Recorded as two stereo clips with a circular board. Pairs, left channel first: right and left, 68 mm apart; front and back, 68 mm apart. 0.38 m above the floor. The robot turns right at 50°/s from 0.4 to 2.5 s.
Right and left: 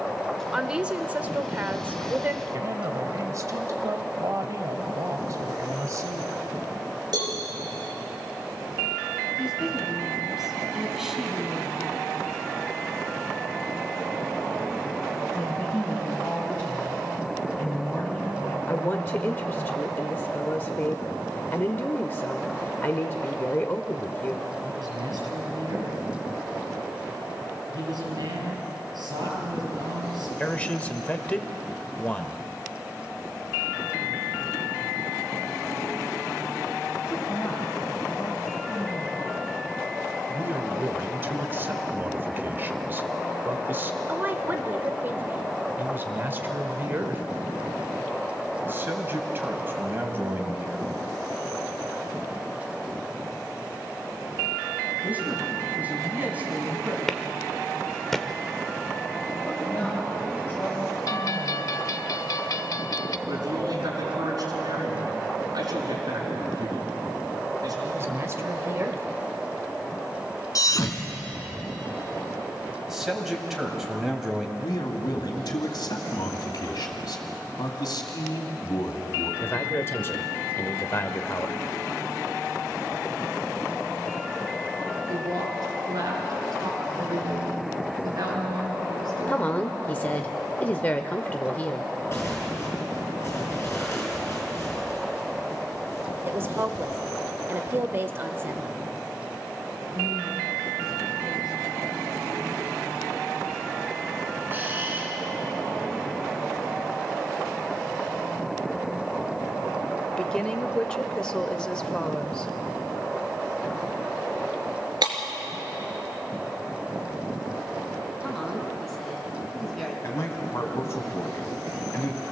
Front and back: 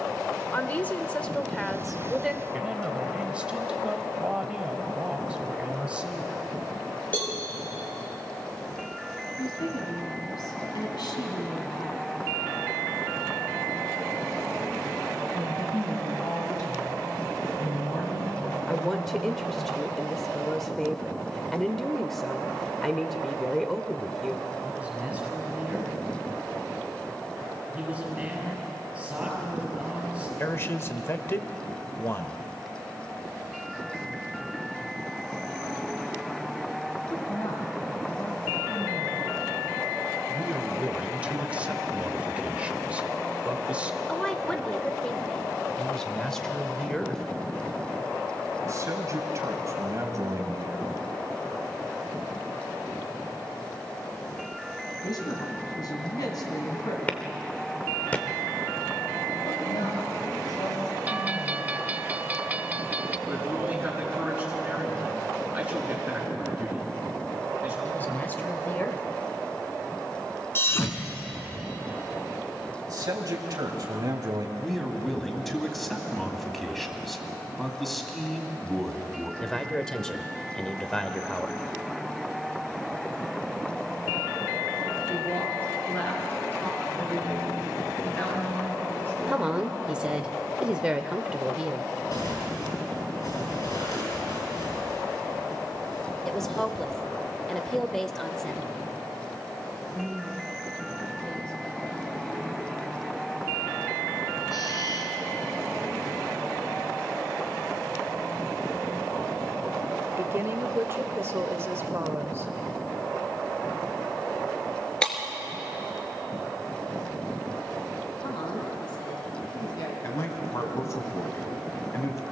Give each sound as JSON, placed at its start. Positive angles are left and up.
{"t": 0.5, "sound": "a woman speaking", "azimuth_deg": 20, "distance_m": 0.8}
{"t": 2.5, "sound": "a woman speaking", "azimuth_deg": 110, "distance_m": 1.6}
{"t": 7.1, "sound": "a cowbell", "azimuth_deg": 65, "distance_m": 7.0}
{"t": 9.4, "sound": "a woman speaking", "azimuth_deg": 5, "distance_m": 2.5}
{"t": 15.3, "sound": "a woman speaking", "azimuth_deg": -25, "distance_m": 3.0}
{"t": 18.7, "sound": "a woman speaking", "azimuth_deg": -85, "distance_m": 0.9}
{"t": 24.6, "sound": "a man speaking", "azimuth_deg": 105, "distance_m": 6.5}
{"t": 30.4, "sound": "a man speaking", "azimuth_deg": -30, "distance_m": 1.0}
{"t": 37.1, "sound": "a woman speaking", "azimuth_deg": -30, "distance_m": 4.0}
{"t": 40.3, "sound": "a man speaking", "azimuth_deg": 120, "distance_m": 1.2}
{"t": 44.1, "sound": "a woman speaking", "azimuth_deg": 70, "distance_m": 1.4}
{"t": 45.8, "sound": "a man speaking", "azimuth_deg": 75, "distance_m": 1.3}
{"t": 48.7, "sound": "a man speaking", "azimuth_deg": 145, "distance_m": 2.5}
{"t": 55.0, "sound": "a woman speaking", "azimuth_deg": 25, "distance_m": 3.5}
{"t": 57.1, "sound": "a clap", "azimuth_deg": -10, "distance_m": 1.1}
{"t": 59.4, "sound": "a woman speaking", "azimuth_deg": -25, "distance_m": 8.5}
{"t": 61.1, "sound": "a bell", "azimuth_deg": -115, "distance_m": 0.6}
{"t": 63.3, "sound": "a man speaking", "azimuth_deg": 105, "distance_m": 5.0}
{"t": 67.8, "sound": "a man speaking", "azimuth_deg": 55, "distance_m": 1.4}
{"t": 70.5, "sound": "a thud", "azimuth_deg": -55, "distance_m": 1.5}
{"t": 72.9, "sound": "a man speaking", "azimuth_deg": 170, "distance_m": 1.9}
{"t": 74.6, "sound": "a man speaking", "azimuth_deg": -90, "distance_m": 2.5}
{"t": 79.4, "sound": "a man speaking", "azimuth_deg": -75, "distance_m": 1.5}
{"t": 85.1, "sound": "a woman speaking", "azimuth_deg": 65, "distance_m": 6.0}
{"t": 89.3, "sound": "a woman speaking", "azimuth_deg": -125, "distance_m": 0.9}
{"t": 92.1, "sound": "tearing paper", "azimuth_deg": -35, "distance_m": 6.0}
{"t": 96.2, "sound": "a woman speaking", "azimuth_deg": 80, "distance_m": 0.9}
{"t": 99.9, "sound": "a woman speaking", "azimuth_deg": 75, "distance_m": 4.5}
{"t": 104.5, "sound": "a camera shutter", "azimuth_deg": 25, "distance_m": 2.5}
{"t": 110.1, "sound": "a woman speaking", "azimuth_deg": -160, "distance_m": 0.9}
{"t": 115.0, "sound": "breaking glass", "azimuth_deg": 75, "distance_m": 2.5}
{"t": 118.2, "sound": "a woman speaking", "azimuth_deg": -5, "distance_m": 4.5}
{"t": 120.0, "sound": "a man speaking", "azimuth_deg": -45, "distance_m": 2.5}